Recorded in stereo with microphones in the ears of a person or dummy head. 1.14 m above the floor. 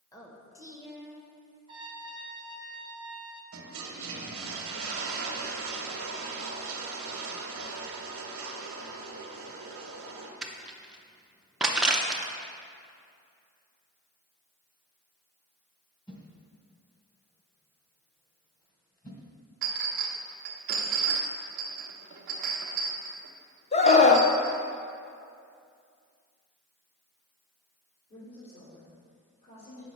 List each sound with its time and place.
0.1 s a woman speaking: 20° left (ahead or behind), 1.2 m
1.7 s a trumpet: 25° right (ahead or behind), 0.9 m
3.5 s a toilet flushing: 85° right, 1.0 m
10.4 s crushing: 5° right (ahead or behind), 0.7 m
16.1 s a whoosh: 30° left (ahead or behind), 1.9 m
19.6 s a clink: 55° right (ahead or behind), 0.8 m
23.7 s a scream: 25° left (ahead or behind), 0.5 m
28.1 s a woman speaking: 55° left (ahead or behind), 2.5 m